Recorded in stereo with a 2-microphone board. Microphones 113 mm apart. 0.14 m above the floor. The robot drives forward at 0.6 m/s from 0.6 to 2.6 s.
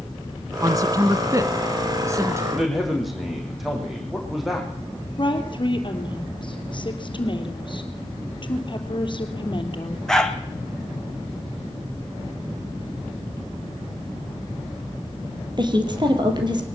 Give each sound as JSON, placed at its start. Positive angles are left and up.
{"t": 0.6, "sound": "a man speaking", "side_deg": -30, "distance_m": 1.2}
{"t": 2.5, "sound": "a man speaking", "side_deg": 0, "distance_m": 5.5}
{"t": 5.2, "sound": "a woman speaking", "side_deg": 40, "distance_m": 3.0}
{"t": 10.1, "sound": "a dog barking", "side_deg": 5, "distance_m": 2.0}
{"t": 15.6, "sound": "a woman speaking", "side_deg": -40, "distance_m": 3.5}